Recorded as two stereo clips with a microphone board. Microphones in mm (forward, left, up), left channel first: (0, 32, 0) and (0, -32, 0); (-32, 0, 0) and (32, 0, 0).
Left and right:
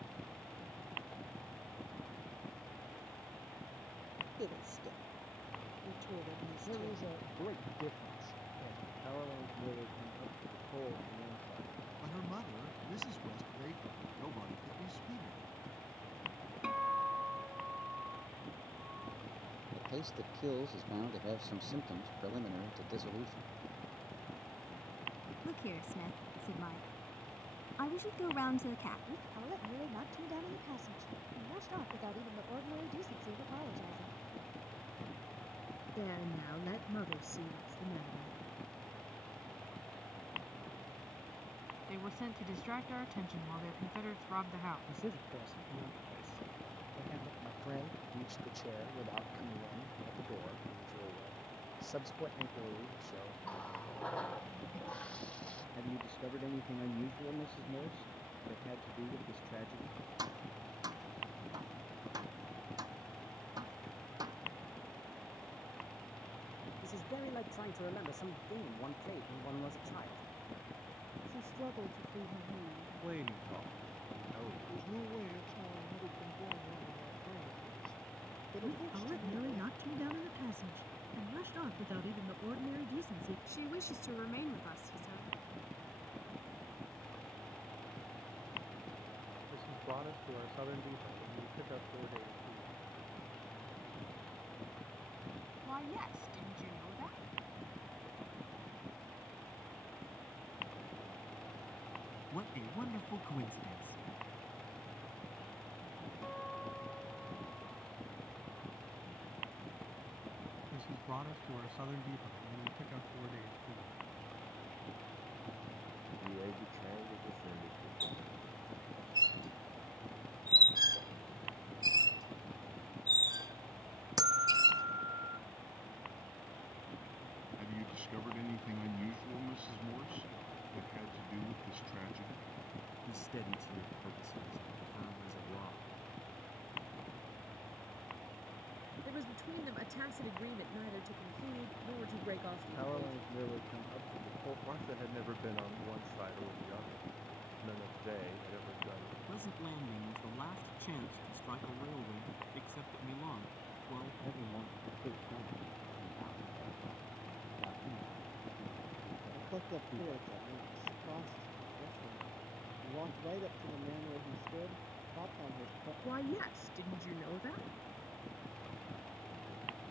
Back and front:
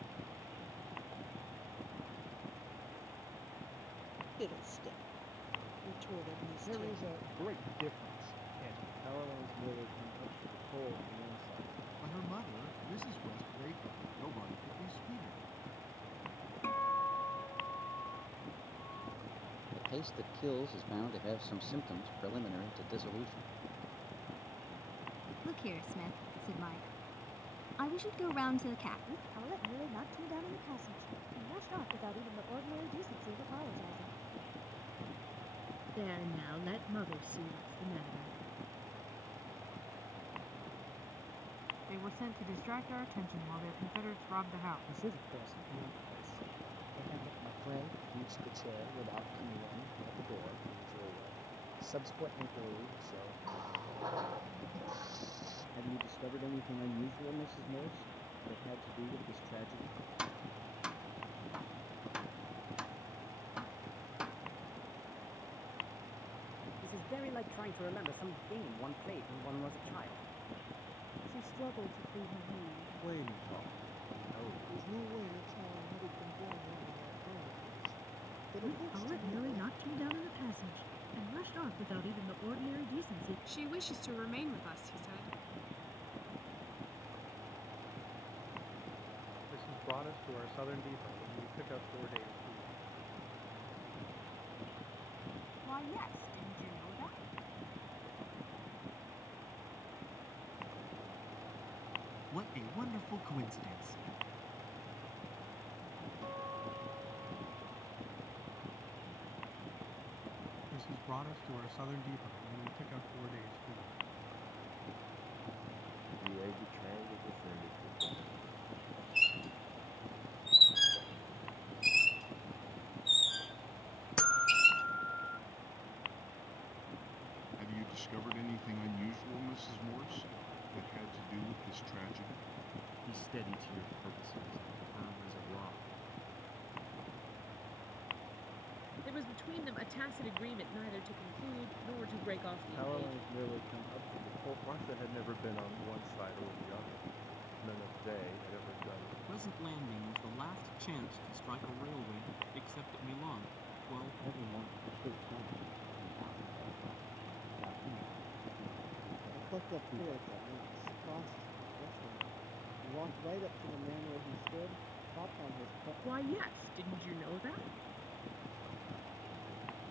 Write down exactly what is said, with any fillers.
Fiddlestick, retorted Missouri. There is a great difference, and Caroline's mother came up to the pole on one side. But her mother, Missus Westlake, nobody could be sweeter. A taste that kills is bound to have some symptoms preliminary to dissolution. Look here, Smith, said Mike. I wish you'd go round to the captain. This pilot nearly knocked me down in the passage. He rushed off without even the ordinary decency of apologizing. There now, let Mother see what's the matter. They were sent to distract our attention while their Confederates robbed the house. This is a pleasant enough place. I have met my friend reached the chair without coming in at the door from the doorway. Subsequent inquiry shows no. Have you discovered anything unusual, Missus Morse, that had to do with this tragedy? This is very like trying to remember some game one played when one was a child. She struggled to free her hand. Lady talk. No. There's no way a child would have been born over that bird. This pilot nearly knocked me down in the passage and rushed off without even the ordinary decency. She wishes to remain with us, he said. Missus brought us to our southern depot and we took up four days to leave. Why, yes. Didn't you know that? What a wonderful coincidence. This has brought us to our southern depot and we took up four days to leave. The aide de camp was referred to. Have you discovered anything unusual, Missus Morse, that had to do with this tragedy? Be steady to your purposes and firm as a rock. There was between them a tacit agreement neither to conclude nor to break off the Caroline's merely come up to the pole. Martha had never been on one side or the other. None of they had ever done it. Pleasant Landing was the last chance to strike a railway, except at Milan. Well, everyone took time. I clicked up here at the next, crossed the threshold, and walked right up to the man where he stood, popped on his... Why, yes. Didn't you know that?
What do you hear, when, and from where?
4.4 s a woman speaking: 90° right
6.7 s a man speaking: 75° left
8.9 s a man speaking: 30° left
12.0 s a man speaking: straight behind
16.6 s a guitar: 155° right
19.8 s a man speaking: 105° right
25.4 s a woman speaking: 115° left
29.1 s a woman speaking: 50° right
36.0 s a woman speaking: 65° left
41.9 s a woman speaking: 15° right
44.9 s a man speaking: 10° right
47.4 s a man speaking: 5° left
53.4 s a running tap: 20° left
55.8 s a man speaking: 165° left
60.2 s tapping: 75° right
66.8 s a man speaking: 115° left
71.3 s a woman speaking: 135° right
73.0 s a man speaking: 160° right
74.7 s a woman speaking: 15° left
78.6 s a woman speaking: 45° right
83.5 s a woman speaking: 90° left
89.5 s a man speaking: 105° right
95.7 s a woman speaking: 155° right
102.3 s a man speaking: 115° left
106.2 s a guitar: 10° left
110.7 s a man speaking: 65° right
116.2 s a man speaking: 50° right
118.0 s a squeak: 85° right
124.2 s a buzzer: 105° right
127.6 s a man speaking: 100° right
133.1 s a man speaking: 115° left
139.1 s a woman speaking: 110° right
142.6 s a man speaking: 140° left
144.7 s a man speaking: 140° right
149.3 s a man speaking: 120° left
154.2 s a man speaking: 30° left
159.3 s a man speaking: 45° right
166.0 s a woman speaking: 55° left